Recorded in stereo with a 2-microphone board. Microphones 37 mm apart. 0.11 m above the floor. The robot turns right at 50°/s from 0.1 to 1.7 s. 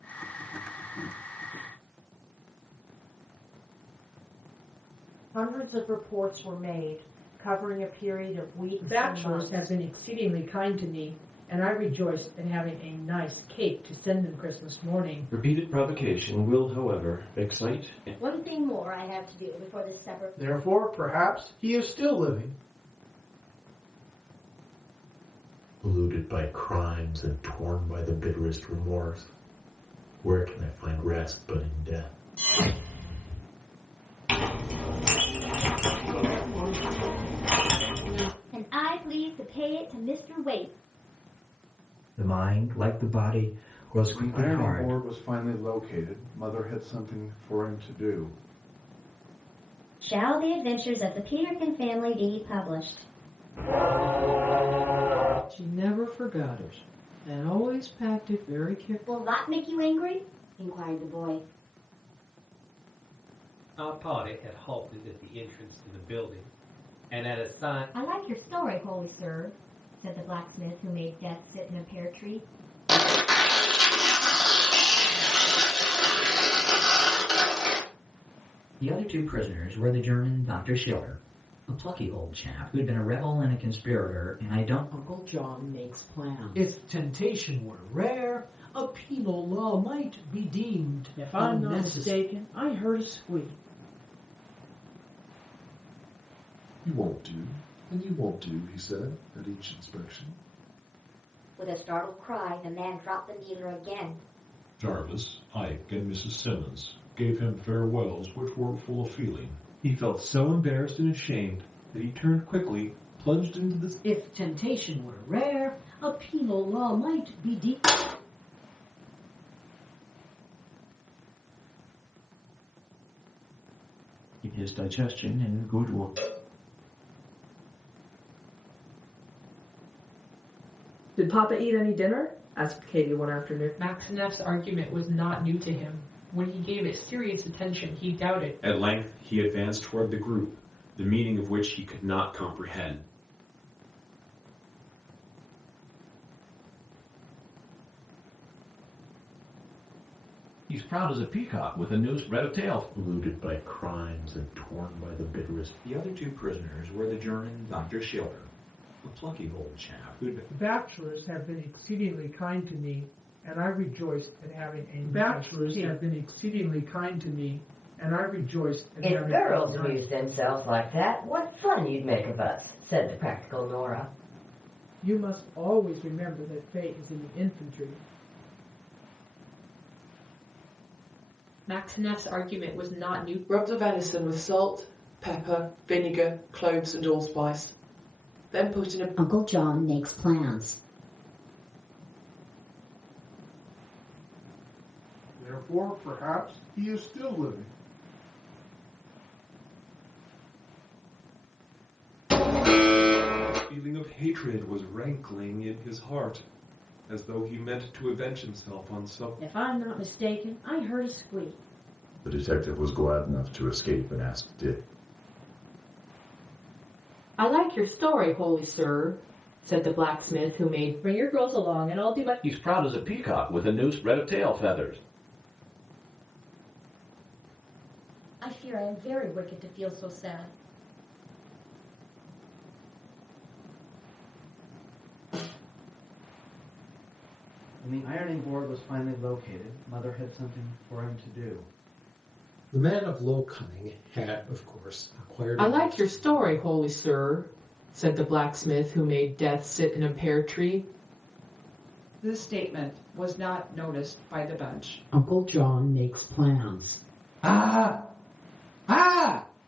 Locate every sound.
5.3 s a woman speaking: 35° left (ahead or behind), 1.8 m
8.8 s a woman speaking: 25° left (ahead or behind), 1.6 m
15.3 s a man speaking: 35° left (ahead or behind), 1.5 m
18.2 s a woman speaking: 25° left (ahead or behind), 1.5 m
20.4 s a man speaking: 20° right (ahead or behind), 2 m
25.8 s a man speaking: centre (ahead or behind), 1.7 m
32.4 s a thud: 35° left (ahead or behind), 1.7 m
34.3 s a clink: 20° right (ahead or behind), 1.4 m
38.5 s a woman speaking: 25° right (ahead or behind), 1.5 m
42.2 s a man speaking: 5° right (ahead or behind), 2 m
44.1 s a man speaking: 5° right (ahead or behind), 1.3 m
50.0 s a woman speaking: 35° left (ahead or behind), 1.5 m
53.6 s singing: 60° right (ahead or behind), 0.6 m
55.5 s a woman speaking: 15° left (ahead or behind), 1.1 m
59.1 s a woman speaking: 20° left (ahead or behind), 1.9 m
63.8 s a man speaking: 25° left (ahead or behind), 2 m
67.9 s a woman speaking: 25° left (ahead or behind), 2 m
72.9 s tearing paper: 15° left (ahead or behind), 0.8 m
78.8 s a man speaking: 20° left (ahead or behind), 2 m
84.9 s a woman speaking: 25° left (ahead or behind), 2.0 m
86.5 s a man speaking: 25° right (ahead or behind), 1.1 m
91.2 s a woman speaking: 25° right (ahead or behind), 1.8 m
96.8 s a man speaking: 5° right (ahead or behind), 1.3 m
101.6 s a woman speaking: 25° left (ahead or behind), 1.7 m
104.8 s a man speaking: 5° right (ahead or behind), 1.8 m
109.8 s a man speaking: 20° right (ahead or behind), 1.7 m
114.0 s a man speaking: 25° left (ahead or behind), 1.3 m
117.8 s dishes clattering: 15° right (ahead or behind), 0.8 m
124.4 s a man speaking: 20° left (ahead or behind), 1.1 m
126.2 s a cowbell: 5° left (ahead or behind), 2 m
131.2 s a woman speaking: 15° left (ahead or behind), 1.2 m
133.8 s a woman speaking: 20° left (ahead or behind), 1.8 m
138.6 s a man speaking: centre (ahead or behind), 1.2 m
150.7 s a man speaking: 20° right (ahead or behind), 2.0 m
152.9 s a man speaking: 25° left (ahead or behind), 1.2 m
155.8 s a man speaking: 10° left (ahead or behind), 1.4 m
160.5 s a woman speaking: 35° left (ahead or behind), 1.7 m
165.0 s a woman speaking: 25° left (ahead or behind), 1.1 m
169.0 s a woman speaking: 35° left (ahead or behind), 1.7 m
175.0 s a woman speaking: 25° right (ahead or behind), 1.3 m
181.7 s a woman speaking: 10° right (ahead or behind), 1.1 m
183.5 s a woman speaking: centre (ahead or behind), 1.4 m
189.2 s a woman speaking: 15° left (ahead or behind), 1.1 m
195.4 s a man speaking: 10° left (ahead or behind), 1.2 m
202.3 s an alarm: 15° right (ahead or behind), 1.9 m
203.7 s a man speaking: 5° left (ahead or behind), 1.3 m
209.4 s a woman speaking: 25° left (ahead or behind), 1.3 m
212.2 s a man speaking: 15° right (ahead or behind), 1.1 m
217.4 s a woman speaking: 20° right (ahead or behind), 1.1 m
221.0 s a woman speaking: 25° right (ahead or behind), 1.6 m
222.4 s a man speaking: 25° right (ahead or behind), 1.6 m
228.4 s a woman speaking: 15° right (ahead or behind), 1.2 m
235.3 s a snare drum: 5° right (ahead or behind), 1.1 m
237.8 s a man speaking: 20° left (ahead or behind), 2.0 m
242.7 s a man speaking: 5° right (ahead or behind), 1.4 m
245.6 s a woman speaking: 5° right (ahead or behind), 1.2 m
252.2 s a woman speaking: centre (ahead or behind), 1.2 m
255.1 s a woman speaking: 20° left (ahead or behind), 1.5 m
257.4 s a scream: 25° right (ahead or behind), 1.5 m